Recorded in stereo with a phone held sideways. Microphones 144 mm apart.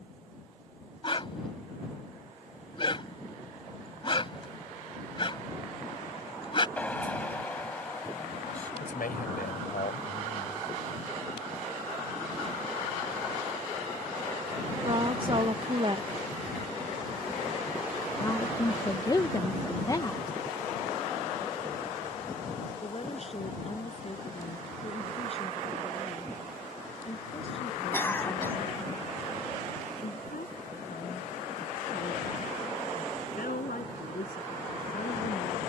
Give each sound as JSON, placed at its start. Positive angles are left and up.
{"t": 1.0, "sound": "a whoosh", "side_deg": 35}
{"t": 6.8, "sound": "a drill", "side_deg": 10}
{"t": 8.8, "sound": "a man speaking", "side_deg": 85}
{"t": 14.9, "sound": "a woman speaking", "side_deg": -35}
{"t": 18.2, "sound": "a woman speaking", "side_deg": 25}
{"t": 22.8, "sound": "a woman speaking", "side_deg": 45}
{"t": 27.9, "sound": "a cough", "side_deg": 15}
{"t": 30.0, "sound": "a woman speaking", "side_deg": 75}